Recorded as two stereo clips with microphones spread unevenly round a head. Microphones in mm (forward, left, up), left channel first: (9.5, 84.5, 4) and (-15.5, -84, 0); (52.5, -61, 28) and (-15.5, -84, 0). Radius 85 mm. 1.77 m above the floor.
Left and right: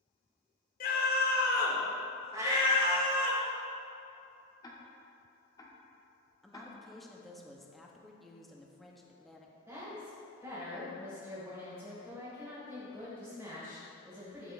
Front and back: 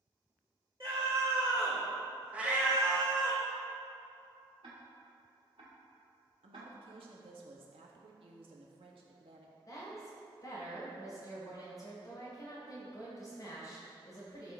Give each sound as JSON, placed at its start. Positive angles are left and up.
{"t": 0.8, "sound": "a scream", "azimuth_deg": 120, "distance_m": 1.5}
{"t": 2.3, "sound": "a cat meowing", "azimuth_deg": -55, "distance_m": 1.0}
{"t": 4.6, "sound": "ticking", "azimuth_deg": 150, "distance_m": 1.1}
{"t": 6.4, "sound": "a woman speaking", "azimuth_deg": 170, "distance_m": 0.8}
{"t": 9.7, "sound": "a woman speaking", "azimuth_deg": -20, "distance_m": 2.0}